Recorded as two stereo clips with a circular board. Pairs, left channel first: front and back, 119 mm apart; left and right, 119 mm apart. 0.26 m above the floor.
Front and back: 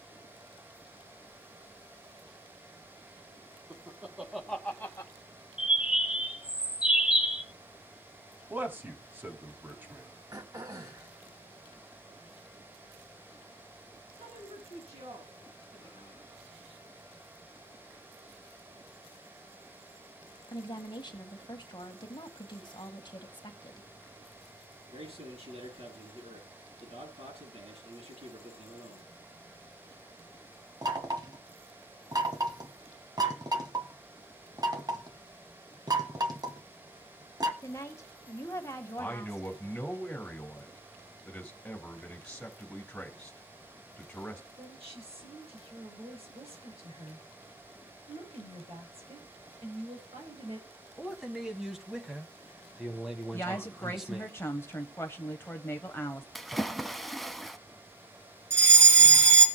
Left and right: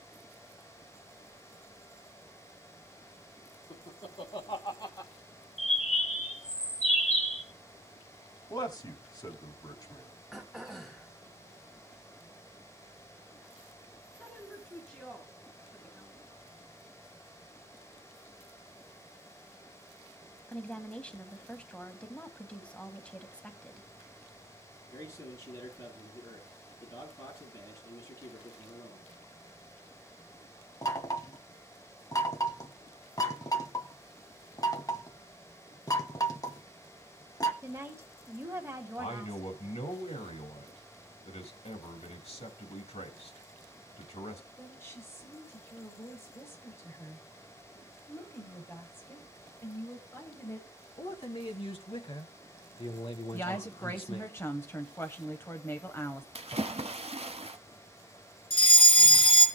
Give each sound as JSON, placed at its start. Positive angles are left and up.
{"t": 3.7, "sound": "laughter", "azimuth_deg": 110, "distance_m": 2.5}
{"t": 5.6, "sound": "a bird", "azimuth_deg": 100, "distance_m": 2.0}
{"t": 8.5, "sound": "a man speaking", "azimuth_deg": 120, "distance_m": 1.9}
{"t": 10.3, "sound": "throat clearing", "azimuth_deg": 180, "distance_m": 1.5}
{"t": 14.2, "sound": "a woman speaking", "azimuth_deg": 170, "distance_m": 6.0}
{"t": 20.5, "sound": "a woman speaking", "azimuth_deg": 15, "distance_m": 1.4}
{"t": 24.9, "sound": "a man speaking", "azimuth_deg": 155, "distance_m": 8.5}
{"t": 30.8, "sound": "knocking", "azimuth_deg": 135, "distance_m": 1.4}
{"t": 37.6, "sound": "a woman speaking", "azimuth_deg": -40, "distance_m": 1.6}
{"t": 39.0, "sound": "a man speaking", "azimuth_deg": 80, "distance_m": 3.5}
{"t": 44.6, "sound": "a woman speaking", "azimuth_deg": 155, "distance_m": 5.5}
{"t": 51.0, "sound": "a man speaking", "azimuth_deg": 95, "distance_m": 1.7}
{"t": 53.3, "sound": "a woman speaking", "azimuth_deg": 45, "distance_m": 1.0}
{"t": 56.4, "sound": "a splash", "azimuth_deg": -90, "distance_m": 0.8}
{"t": 58.5, "sound": "a fire alarm", "azimuth_deg": 115, "distance_m": 4.0}